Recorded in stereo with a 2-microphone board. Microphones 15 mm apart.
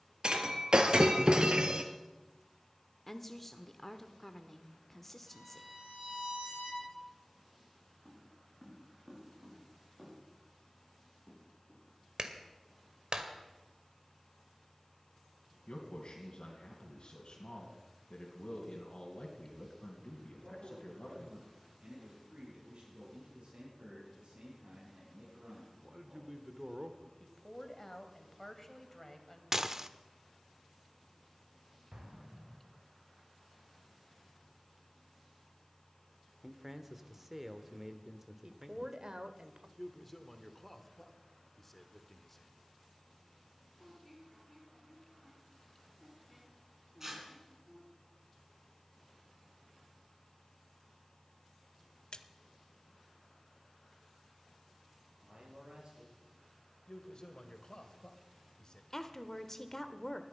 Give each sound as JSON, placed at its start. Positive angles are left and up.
{"t": 0.2, "sound": "breaking glass", "side_deg": -75, "distance_m": 1.6}
{"t": 3.1, "sound": "a woman speaking", "side_deg": 20, "distance_m": 1.0}
{"t": 5.3, "sound": "a violin", "side_deg": -70, "distance_m": 5.0}
{"t": 8.1, "sound": "footsteps", "side_deg": -20, "distance_m": 8.0}
{"t": 12.2, "sound": "a clap", "side_deg": -55, "distance_m": 1.8}
{"t": 15.7, "sound": "a man speaking", "side_deg": 70, "distance_m": 3.0}
{"t": 20.3, "sound": "a man speaking", "side_deg": -80, "distance_m": 10.0}
{"t": 25.8, "sound": "a man speaking", "side_deg": -15, "distance_m": 1.2}
{"t": 27.2, "sound": "a woman speaking", "side_deg": 30, "distance_m": 2.0}
{"t": 29.5, "sound": "dishes clattering", "side_deg": -25, "distance_m": 0.7}
{"t": 31.9, "sound": "an explosion", "side_deg": -85, "distance_m": 4.0}
{"t": 36.4, "sound": "a man speaking", "side_deg": -5, "distance_m": 1.2}
{"t": 38.4, "sound": "a woman speaking", "side_deg": -40, "distance_m": 1.4}
{"t": 39.8, "sound": "a man speaking", "side_deg": 15, "distance_m": 1.3}
{"t": 43.8, "sound": "a squeak", "side_deg": -5, "distance_m": 5.5}
{"t": 47.0, "sound": "tearing paper", "side_deg": -35, "distance_m": 3.5}
{"t": 52.1, "sound": "a splash", "side_deg": 75, "distance_m": 0.7}
{"t": 55.1, "sound": "a man speaking", "side_deg": -80, "distance_m": 7.0}
{"t": 56.9, "sound": "a man speaking", "side_deg": 50, "distance_m": 2.0}
{"t": 58.9, "sound": "a woman speaking", "side_deg": 35, "distance_m": 1.1}